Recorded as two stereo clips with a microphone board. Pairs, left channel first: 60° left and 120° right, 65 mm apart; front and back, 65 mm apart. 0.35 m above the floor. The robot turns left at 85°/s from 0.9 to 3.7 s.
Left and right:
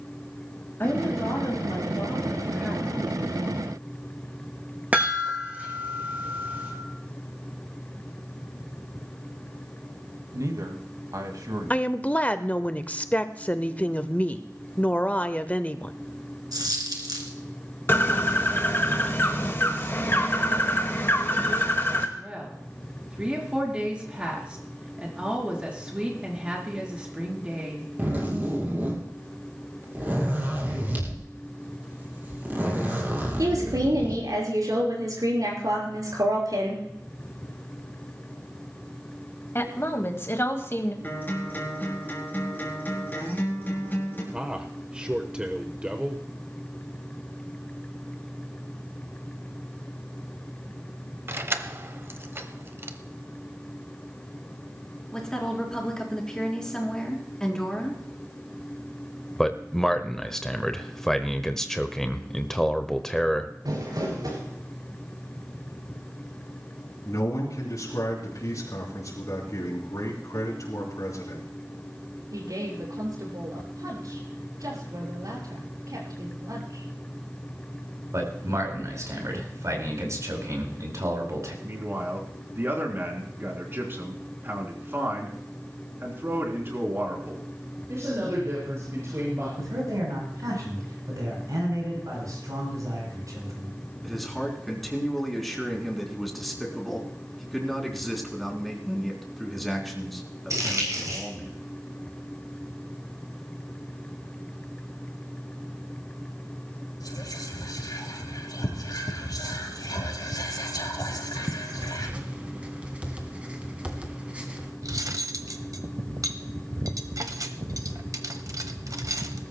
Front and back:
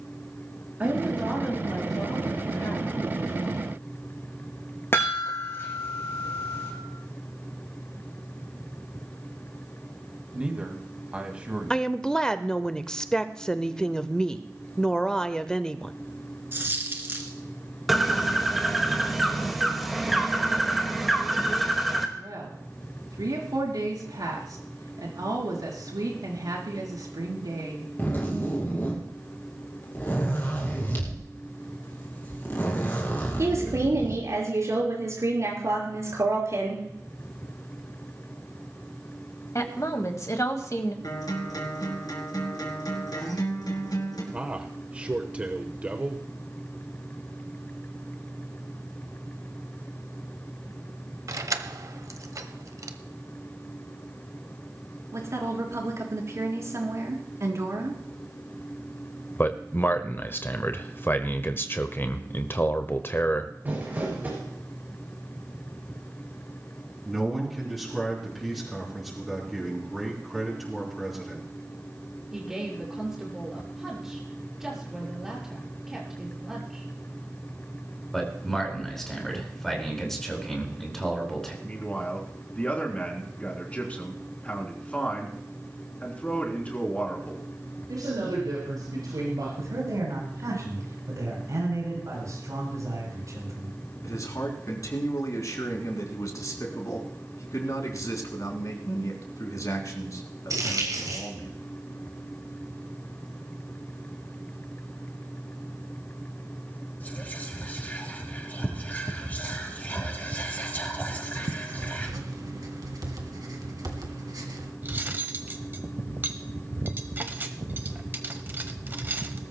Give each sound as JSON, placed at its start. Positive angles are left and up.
{"t": 0.8, "sound": "a woman speaking", "azimuth_deg": 115, "distance_m": 5.0}
{"t": 4.9, "sound": "a chime", "azimuth_deg": -55, "distance_m": 5.5}
{"t": 10.3, "sound": "a man speaking", "azimuth_deg": -110, "distance_m": 2.5}
{"t": 11.7, "sound": "a woman speaking", "azimuth_deg": 55, "distance_m": 0.8}
{"t": 16.5, "sound": "a dropped coin", "azimuth_deg": -125, "distance_m": 2.5}
{"t": 17.9, "sound": "a bird", "azimuth_deg": 90, "distance_m": 1.8}
{"t": 22.2, "sound": "a woman speaking", "azimuth_deg": 165, "distance_m": 4.5}
{"t": 28.0, "sound": "a zipper", "azimuth_deg": -60, "distance_m": 4.5}
{"t": 33.4, "sound": "a woman speaking", "azimuth_deg": -140, "distance_m": 6.5}
{"t": 39.5, "sound": "a woman speaking", "azimuth_deg": 20, "distance_m": 2.0}
{"t": 41.0, "sound": "a guitar", "azimuth_deg": 0, "distance_m": 4.0}
{"t": 44.3, "sound": "a man speaking", "azimuth_deg": -160, "distance_m": 1.2}
{"t": 51.3, "sound": "keys jangling", "azimuth_deg": -165, "distance_m": 1.0}
{"t": 55.1, "sound": "a woman speaking", "azimuth_deg": 140, "distance_m": 4.5}
{"t": 59.4, "sound": "a man speaking", "azimuth_deg": -20, "distance_m": 1.0}
{"t": 63.6, "sound": "crumpling", "azimuth_deg": -120, "distance_m": 7.0}
{"t": 67.0, "sound": "a man speaking", "azimuth_deg": 90, "distance_m": 4.0}
{"t": 72.3, "sound": "a woman speaking", "azimuth_deg": -95, "distance_m": 6.0}
{"t": 78.1, "sound": "a man speaking", "azimuth_deg": -85, "distance_m": 5.0}
{"t": 81.6, "sound": "a man speaking", "azimuth_deg": -70, "distance_m": 3.5}
{"t": 87.9, "sound": "a woman speaking", "azimuth_deg": -165, "distance_m": 7.0}
{"t": 89.6, "sound": "a man speaking", "azimuth_deg": -145, "distance_m": 8.5}
{"t": 94.0, "sound": "a man speaking", "azimuth_deg": -30, "distance_m": 3.5}
{"t": 100.5, "sound": "crumpling", "azimuth_deg": -155, "distance_m": 7.0}
{"t": 107.0, "sound": "whispering", "azimuth_deg": 60, "distance_m": 5.0}
{"t": 111.1, "sound": "writing", "azimuth_deg": 170, "distance_m": 2.0}
{"t": 114.8, "sound": "cutlery clinking", "azimuth_deg": -125, "distance_m": 1.1}